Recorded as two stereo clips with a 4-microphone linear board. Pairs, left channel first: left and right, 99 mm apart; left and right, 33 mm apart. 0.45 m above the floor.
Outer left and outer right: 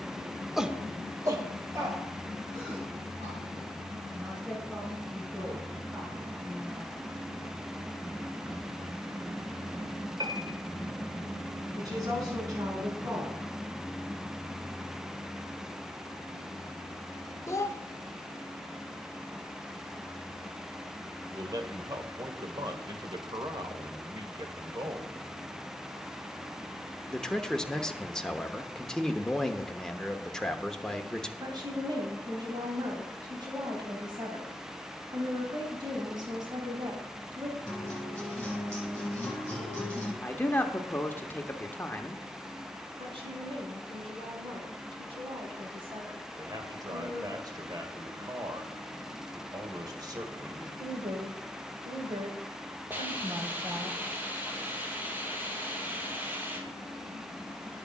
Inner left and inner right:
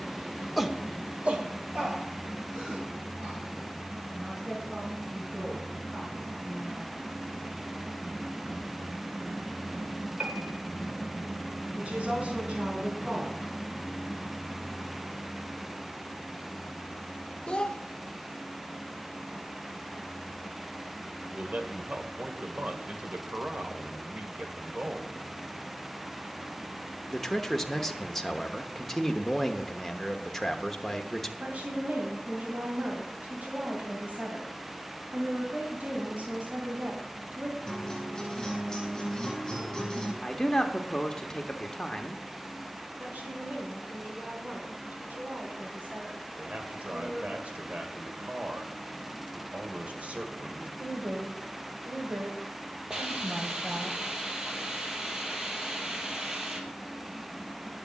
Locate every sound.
0.6 s a shout: 5° right (ahead or behind), 0.8 m; by 3.4 s 35° right (ahead or behind), 4 m
4.1 s a woman speaking: 10° right (ahead or behind), 6.5 m
10.2 s a piano: 45° right (ahead or behind), 1.7 m
11.8 s a woman speaking: 40° right (ahead or behind), 5 m
17.5 s a child speaking: 30° left (ahead or behind), 0.6 m
21.3 s a man speaking: 45° right (ahead or behind), 1.4 m
27.1 s a man speaking: 5° left (ahead or behind), 0.9 m
31.4 s a woman speaking: 50° right (ahead or behind), 2.5 m
37.7 s a guitar: 15° left (ahead or behind), 7 m
40.2 s a man speaking: 20° left (ahead or behind), 1.0 m
43.0 s a woman speaking: 65° right (ahead or behind), 3.5 m
46.4 s a man speaking: 40° right (ahead or behind), 1.9 m
50.8 s a woman speaking: 60° right (ahead or behind), 2.5 m
52.9 s a hiss: 20° right (ahead or behind), 2.5 m